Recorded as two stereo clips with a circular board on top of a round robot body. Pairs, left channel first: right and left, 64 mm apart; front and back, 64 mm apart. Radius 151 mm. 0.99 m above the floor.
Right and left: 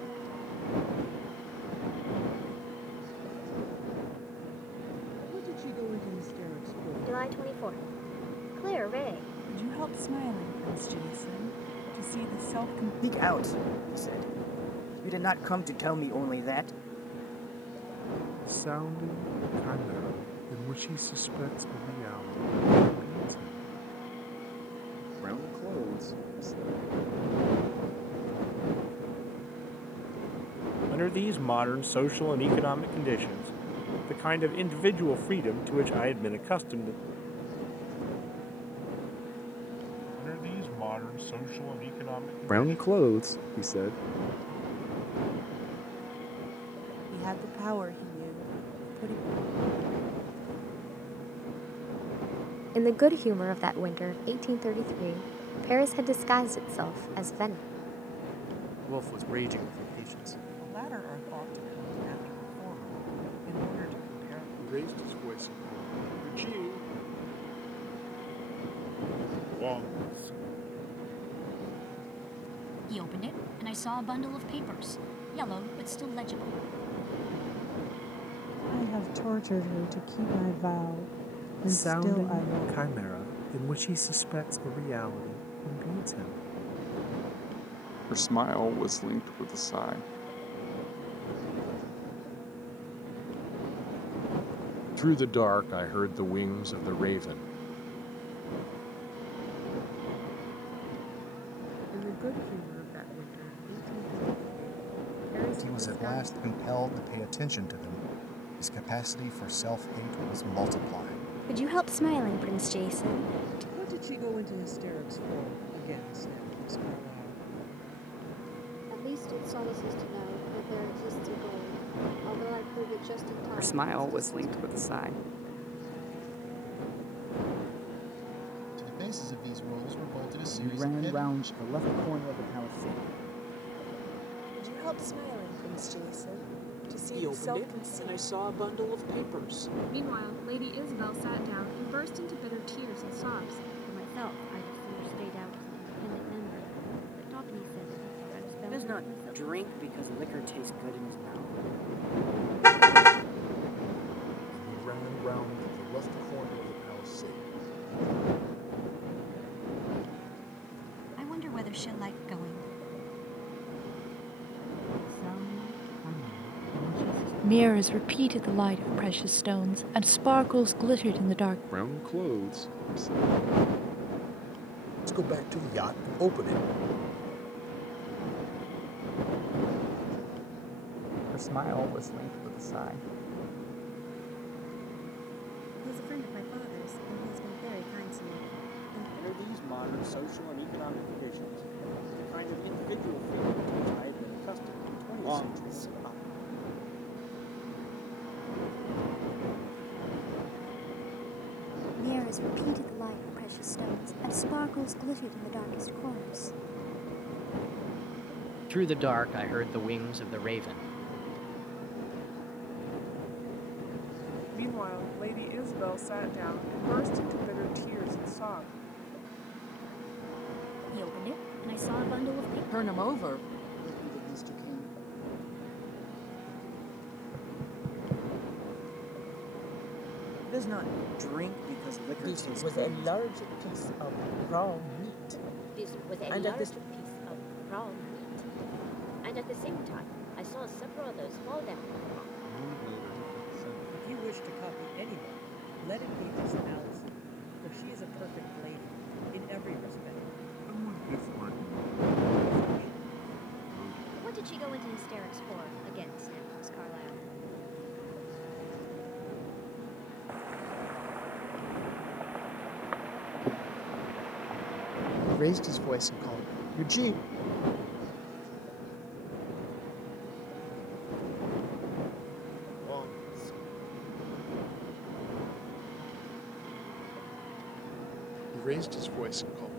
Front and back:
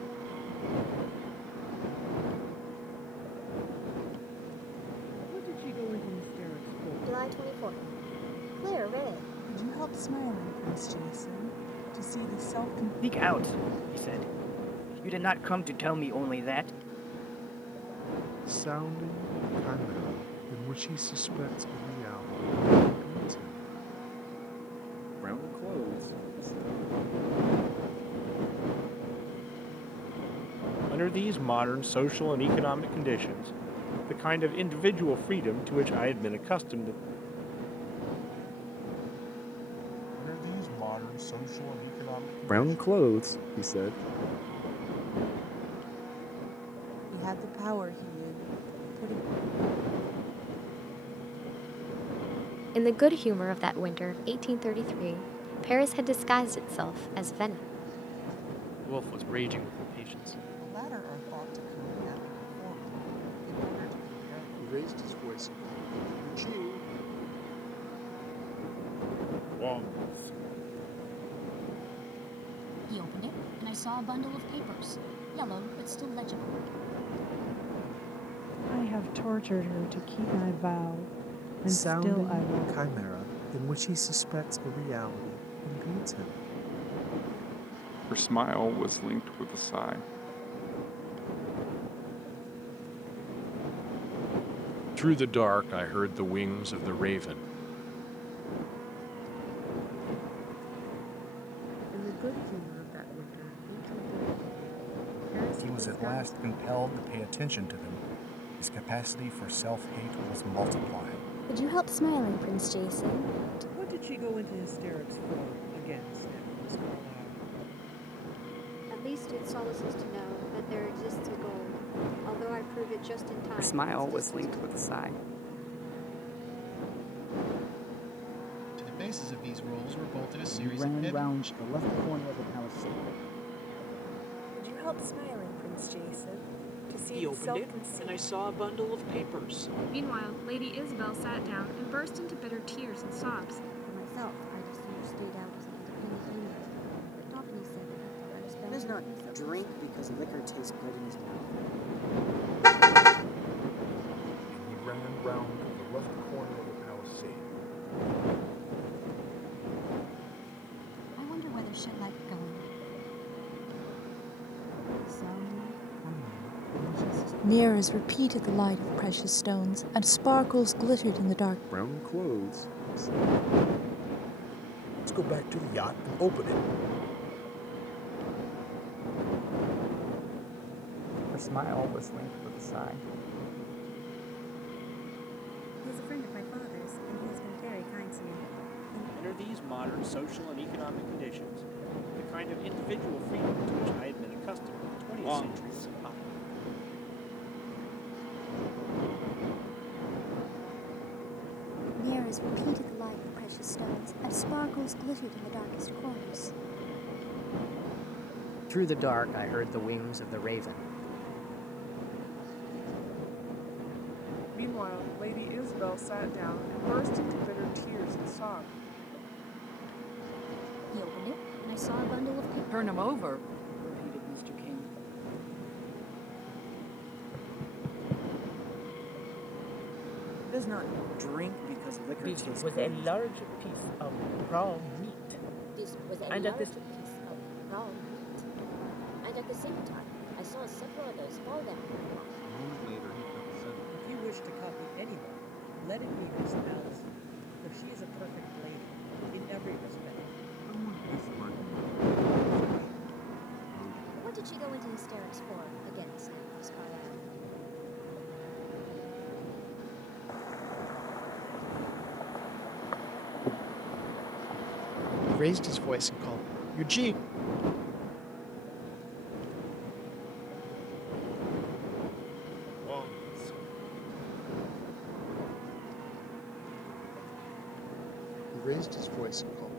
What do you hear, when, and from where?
5.3 s a woman speaking: 65° left
7.1 s a woman speaking: 160° right
9.5 s a woman speaking: 30° left
13.0 s a man speaking: 70° right
18.4 s a man speaking: 125° left
25.2 s a man speaking: 125° left
30.9 s a man speaking: 55° right
40.2 s a man speaking: 20° right
42.5 s a man speaking: 45° right
47.1 s a woman speaking: 145° left
52.8 s a woman speaking: 100° left
58.9 s a man speaking: 65° left
60.6 s a man speaking: 150° left
64.6 s a man speaking: 150° left
69.5 s a man speaking: 45° left
72.9 s a woman speaking: 175° right
78.7 s a woman speaking: 70° right
81.7 s a man speaking: 145° right
88.1 s a man speaking: 65° right
95.0 s a man speaking: 90° right
101.9 s a woman speaking: 140° left
105.6 s a man speaking: 125° right
111.5 s a woman speaking: 10° right
113.8 s a woman speaking: 125° left
118.9 s a woman speaking: 90° left
123.6 s a man speaking: 45° left
128.8 s a man speaking: 100° left
130.5 s a man speaking: 35° left
134.6 s a woman speaking: 120° left
137.1 s a woman speaking: 105° left
139.9 s a woman speaking: 90° left
143.9 s a woman speaking: 160° left
148.7 s a man speaking: 30° left
152.6 s a car horn: 40° right
154.5 s a man speaking: 70° right
161.2 s a woman speaking: straight ahead
165.1 s a man speaking: 160° left
167.4 s a woman speaking: 20° left
171.7 s a man speaking: 15° left
175.1 s a man speaking: 50° left
181.3 s a man speaking: 130° left
185.8 s a woman speaking: 55° left
189.2 s a man speaking: 85° right
195.1 s a man speaking: 75° left
202.0 s a woman speaking: 40° right
208.7 s a man speaking: 25° left
214.5 s a woman speaking: 45° right
220.9 s a woman speaking: 150° left
222.7 s a woman speaking: 115° right
227.3 s knocking: 80° left
230.5 s a man speaking: 130° left
232.2 s a woman speaking: 65° right
235.7 s a woman speaking: 165° right
242.4 s a man speaking: 80° left
243.9 s a woman speaking: 140° left
250.7 s a man speaking: 40° left
254.2 s a woman speaking: 165° left
260.3 s footsteps: 35° left; by 265.2 s 15° left
265.3 s a man speaking: 90° right
272.8 s a man speaking: 80° right
278.5 s a man speaking: straight ahead